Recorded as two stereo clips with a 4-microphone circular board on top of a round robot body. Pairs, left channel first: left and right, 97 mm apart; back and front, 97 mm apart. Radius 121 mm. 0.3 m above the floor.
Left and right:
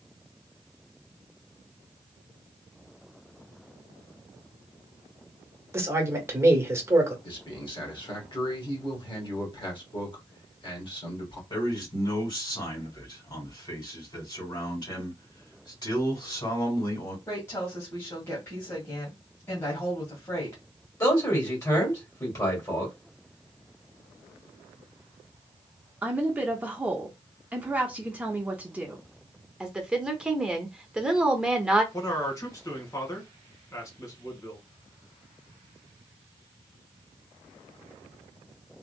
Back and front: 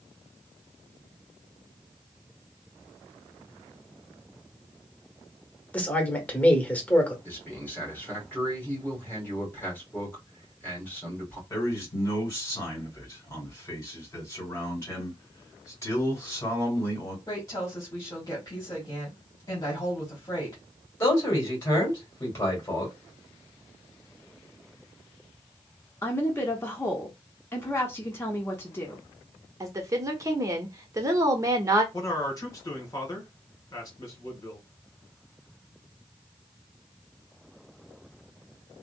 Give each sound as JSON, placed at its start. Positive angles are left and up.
{"t": 5.7, "sound": "a man speaking", "azimuth_deg": -120, "distance_m": 1.3}
{"t": 7.2, "sound": "a man speaking", "azimuth_deg": 115, "distance_m": 2.5}
{"t": 11.5, "sound": "a man speaking", "azimuth_deg": 125, "distance_m": 2.5}
{"t": 17.3, "sound": "a woman speaking", "azimuth_deg": 135, "distance_m": 1.8}
{"t": 21.0, "sound": "a man speaking", "azimuth_deg": 125, "distance_m": 2.0}
{"t": 26.0, "sound": "a woman speaking", "azimuth_deg": -150, "distance_m": 0.9}
{"t": 29.6, "sound": "a woman speaking", "azimuth_deg": -15, "distance_m": 1.1}
{"t": 31.9, "sound": "a man speaking", "azimuth_deg": 140, "distance_m": 2.0}